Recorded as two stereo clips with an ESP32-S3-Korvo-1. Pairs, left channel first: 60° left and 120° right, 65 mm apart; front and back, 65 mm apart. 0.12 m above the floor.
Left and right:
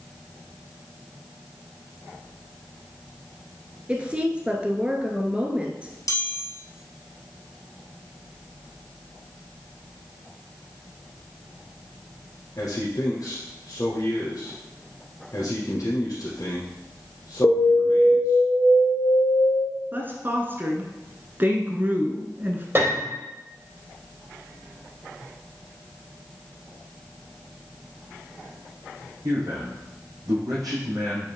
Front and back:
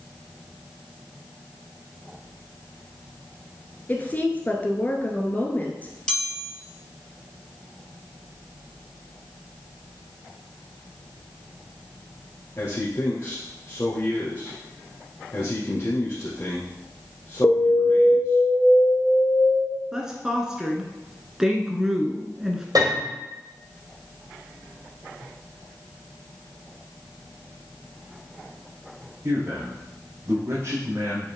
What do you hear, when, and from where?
3.9 s a woman speaking: 55° right, 1.8 m
6.1 s a chime: 80° left, 2.0 m
12.6 s a man speaking: 40° left, 3 m
17.4 s an alarm: 40° left, 1.0 m
19.9 s a woman speaking: 110° right, 1.5 m
22.8 s a piano: 170° right, 4.5 m
29.2 s a man speaking: 135° right, 4 m